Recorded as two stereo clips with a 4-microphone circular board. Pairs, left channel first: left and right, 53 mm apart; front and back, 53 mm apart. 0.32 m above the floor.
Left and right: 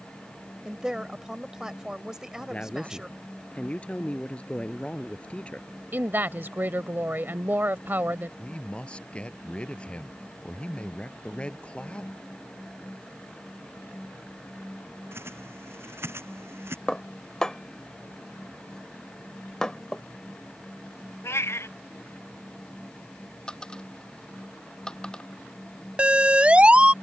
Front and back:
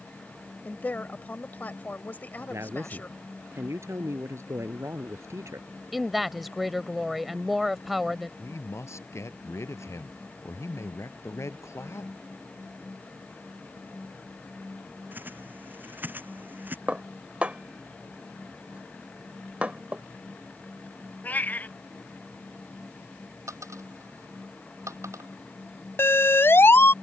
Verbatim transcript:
And there upon the platform was the Atom Now Smasher. Listen. Can you tell me what is going wrong with Teacher? In that is greater glory and more of power than... We must get rid of him, or he may wreck the Red Cloud.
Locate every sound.
0.7 s a woman speaking: 15° right
2.5 s a woman speaking: 160° left
5.9 s a woman speaking: 95° right
8.4 s a man speaking: 20° left
15.1 s a bird: 130° right
16.9 s dishes clattering: 150° left
21.2 s a cat meowing: 55° left
23.5 s a dropped coin: 165° left
26.0 s a siren: 25° right